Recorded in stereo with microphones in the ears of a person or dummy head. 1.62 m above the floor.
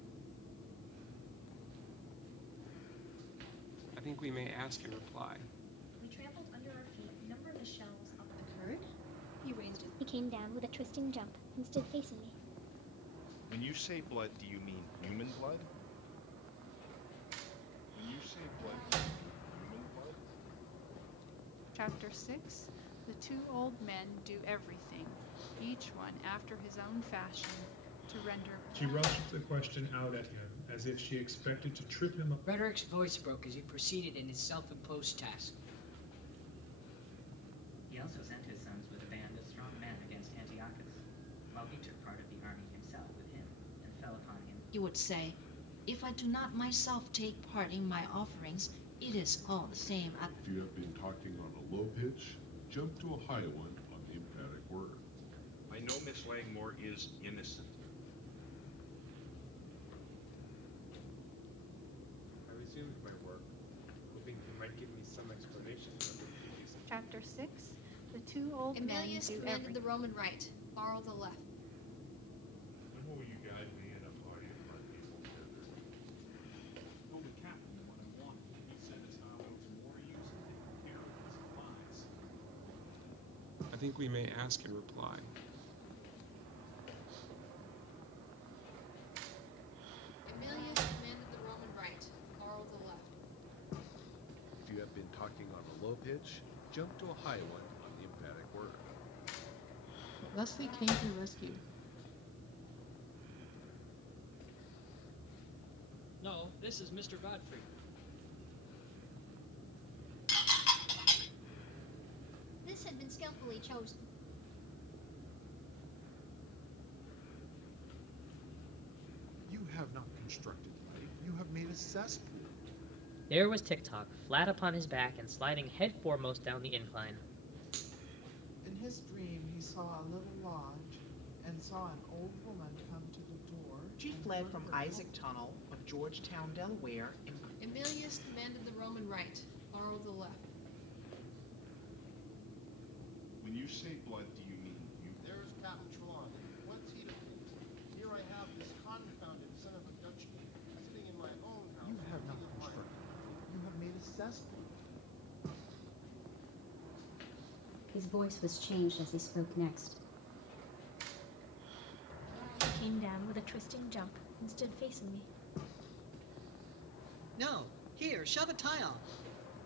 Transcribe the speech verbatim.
I think we may ask in reply. We trampled under our feet numberless shells up the curd. He raised it. He came down with a twisting jump and stood facing me. When you say blood, do you mean human blood? When you say blood, do you mean human blood? Chapter six. The two old men do everything, each one after his own fashion, to render... She rushed the question out at him, as if she expected to trip him up. Frederick's voice broke as he proceeded in his self-imposed task. He also sent his sons with a band of strong men against Antiochus, while he took part of the army himself with him, and fell upon him. He would say, "If I do not myself take part in my offerings, it is all the same." If you have been talking on a low pitch, jump to a high one on the emphatic word. I know Miss Langmore is innocent. I resumed my work, hoping he might give me some explanation of the previous... Chapter six. The two old Emilius men do commanded everything. The Roman right, Laurel the left. When will you guide me in a party of my people thither? Told the captain what I wanted. He sent us out to more use and taking care of his supplies. I think we may ask in reply. Emilius commanded the Roman right, Laurel the left. If you have been talking on a low pitch, jump to a high one on the emphatic word. Leslie came to the rescue. No, this is Mister Godfrey. This had been skillfully chosen. You have not constructed life, you have made a cesspool. There was Tik-Tok, flat upon his back and sliding head foremost down the incline. In his dream, he saw a little lodge and saw an old woman come to the door. She fled from Isaac Tunnel of Georgetown, Delaware. And Emilius commanded the Roman right, Laurel the left. When you say blood, do you mean you? There's Captain Trelawney. What's he to think? Here I have this confounded son of a Dutchman sitting in my own house. You have not constructed life, you have made a cesspool. His voice was changed as he spoke next. He came down with a twisting jump and stood facing me. No, here, shove a tie off.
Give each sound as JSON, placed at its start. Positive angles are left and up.
{"t": 4.0, "sound": "a man speaking", "side_deg": -5, "distance_m": 1.4}
{"t": 6.0, "sound": "a woman speaking", "side_deg": 55, "distance_m": 7.0}
{"t": 8.4, "sound": "a woman speaking", "side_deg": 35, "distance_m": 3.5}
{"t": 10.0, "sound": "a woman speaking", "side_deg": -35, "distance_m": 0.6}
{"t": 13.5, "sound": "a man speaking", "side_deg": 60, "distance_m": 0.6}
{"t": 17.9, "sound": "a man speaking", "side_deg": 40, "distance_m": 2.0}
{"t": 21.8, "sound": "a woman speaking", "side_deg": 65, "distance_m": 0.7}
{"t": 28.7, "sound": "a man speaking", "side_deg": 45, "distance_m": 6.0}
{"t": 32.5, "sound": "a man speaking", "side_deg": 75, "distance_m": 2.5}
{"t": 37.9, "sound": "a man speaking", "side_deg": 50, "distance_m": 10.0}
{"t": 44.7, "sound": "a woman speaking", "side_deg": 50, "distance_m": 1.7}
{"t": 50.4, "sound": "a man speaking", "side_deg": 35, "distance_m": 3.5}
{"t": 55.7, "sound": "a man speaking", "side_deg": 70, "distance_m": 3.0}
{"t": 62.5, "sound": "a man speaking", "side_deg": 55, "distance_m": 3.5}
{"t": 66.9, "sound": "a woman speaking", "side_deg": -15, "distance_m": 1.5}
{"t": 68.7, "sound": "a woman speaking", "side_deg": 75, "distance_m": 2.0}
{"t": 72.9, "sound": "a man speaking", "side_deg": 35, "distance_m": 7.5}
{"t": 77.1, "sound": "a man speaking", "side_deg": 75, "distance_m": 3.0}
{"t": 83.7, "sound": "a man speaking", "side_deg": -80, "distance_m": 1.3}
{"t": 90.3, "sound": "a woman speaking", "side_deg": 60, "distance_m": 4.0}
{"t": 94.6, "sound": "a man speaking", "side_deg": 55, "distance_m": 0.8}
{"t": 100.2, "sound": "a woman speaking", "side_deg": 20, "distance_m": 1.7}
{"t": 106.2, "sound": "a man speaking", "side_deg": 65, "distance_m": 2.0}
{"t": 110.3, "sound": "dishes clattering", "side_deg": 75, "distance_m": 4.0}
{"t": 112.7, "sound": "a woman speaking", "side_deg": 35, "distance_m": 1.8}
{"t": 119.5, "sound": "a man speaking", "side_deg": -55, "distance_m": 0.7}
{"t": 123.3, "sound": "a man speaking", "side_deg": -10, "distance_m": 0.8}
{"t": 128.6, "sound": "a woman speaking", "side_deg": 85, "distance_m": 5.5}
{"t": 134.0, "sound": "a woman speaking", "side_deg": 35, "distance_m": 1.9}
{"t": 137.6, "sound": "a woman speaking", "side_deg": 55, "distance_m": 2.0}
{"t": 143.4, "sound": "a man speaking", "side_deg": 65, "distance_m": 9.5}
{"t": 145.2, "sound": "a man speaking", "side_deg": 75, "distance_m": 5.5}
{"t": 151.8, "sound": "a man speaking", "side_deg": 55, "distance_m": 0.8}
{"t": 157.9, "sound": "a woman speaking", "side_deg": 70, "distance_m": 1.1}
{"t": 162.7, "sound": "a woman speaking", "side_deg": 55, "distance_m": 1.6}
{"t": 167.4, "sound": "a man speaking", "side_deg": -60, "distance_m": 1.1}